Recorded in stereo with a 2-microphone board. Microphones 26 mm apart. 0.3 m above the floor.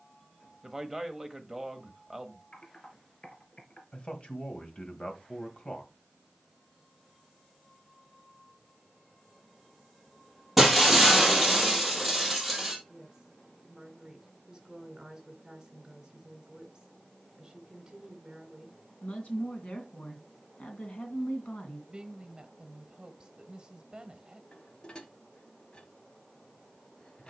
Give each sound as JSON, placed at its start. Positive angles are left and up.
{"t": 0.6, "sound": "a man speaking", "side_deg": -10, "distance_m": 1.2}
{"t": 2.5, "sound": "typing on a keyboard", "side_deg": 45, "distance_m": 2.0}
{"t": 3.9, "sound": "a man speaking", "side_deg": 45, "distance_m": 1.8}
{"t": 10.6, "sound": "breaking glass", "side_deg": -5, "distance_m": 2.5}
{"t": 12.9, "sound": "a woman speaking", "side_deg": -25, "distance_m": 3.0}
{"t": 19.0, "sound": "a woman speaking", "side_deg": 65, "distance_m": 2.5}
{"t": 21.9, "sound": "a woman speaking", "side_deg": -35, "distance_m": 1.2}
{"t": 24.5, "sound": "dishes clattering", "side_deg": 40, "distance_m": 1.1}